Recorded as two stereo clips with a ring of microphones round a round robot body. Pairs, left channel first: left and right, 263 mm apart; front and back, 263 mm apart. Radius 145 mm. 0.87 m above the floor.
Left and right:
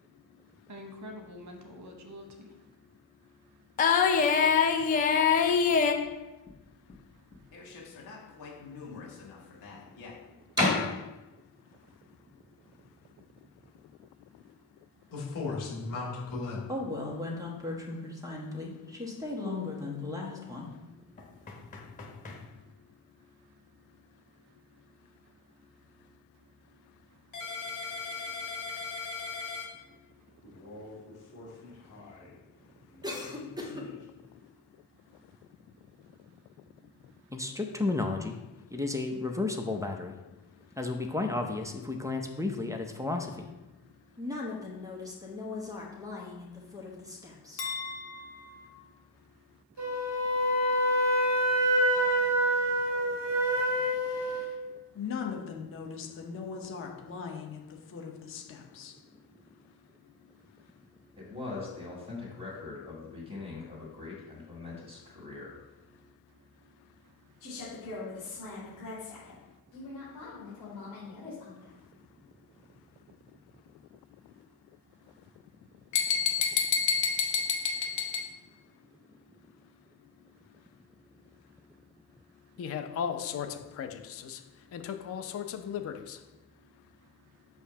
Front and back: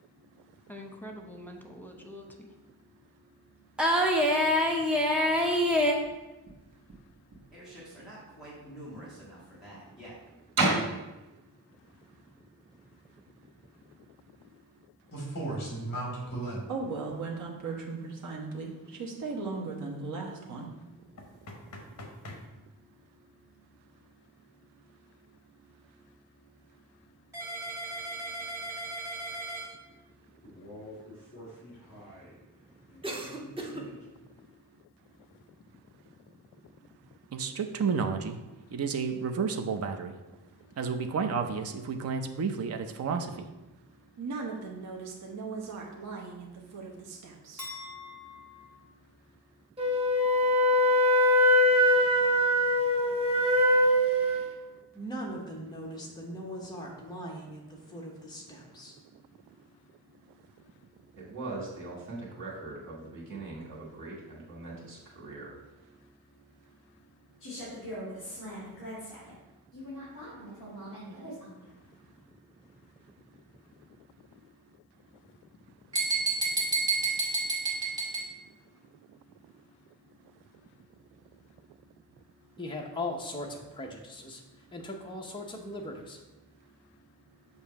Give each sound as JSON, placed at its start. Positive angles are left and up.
{"t": 0.7, "sound": "a woman speaking", "azimuth_deg": -85, "distance_m": 0.9}
{"t": 3.8, "sound": "singing", "azimuth_deg": 95, "distance_m": 0.6}
{"t": 6.0, "sound": "knocking", "azimuth_deg": 150, "distance_m": 1.2}
{"t": 7.5, "sound": "a man speaking", "azimuth_deg": 90, "distance_m": 1.5}
{"t": 10.6, "sound": "a door slam", "azimuth_deg": -165, "distance_m": 2.0}
{"t": 15.1, "sound": "a man speaking", "azimuth_deg": 55, "distance_m": 2.0}
{"t": 16.7, "sound": "a woman speaking", "azimuth_deg": -165, "distance_m": 1.2}
{"t": 21.2, "sound": "knocking", "azimuth_deg": 30, "distance_m": 0.9}
{"t": 27.3, "sound": "a ringtone", "azimuth_deg": 100, "distance_m": 1.5}
{"t": 30.4, "sound": "a man speaking", "azimuth_deg": 50, "distance_m": 2.5}
{"t": 33.0, "sound": "a cough", "azimuth_deg": -140, "distance_m": 1.0}
{"t": 37.3, "sound": "a man speaking", "azimuth_deg": -165, "distance_m": 0.5}
{"t": 44.2, "sound": "a woman speaking", "azimuth_deg": -165, "distance_m": 1.0}
{"t": 47.6, "sound": "a clink", "azimuth_deg": 85, "distance_m": 1.1}
{"t": 49.8, "sound": "a flute", "azimuth_deg": -110, "distance_m": 1.8}
{"t": 55.0, "sound": "a woman speaking", "azimuth_deg": 70, "distance_m": 1.0}
{"t": 61.2, "sound": "a man speaking", "azimuth_deg": -160, "distance_m": 2.0}
{"t": 67.4, "sound": "a woman speaking", "azimuth_deg": 45, "distance_m": 3.0}
{"t": 69.7, "sound": "a woman speaking", "azimuth_deg": 65, "distance_m": 3.0}
{"t": 75.9, "sound": "tapping", "azimuth_deg": 105, "distance_m": 0.9}
{"t": 82.6, "sound": "a man speaking", "azimuth_deg": 70, "distance_m": 0.6}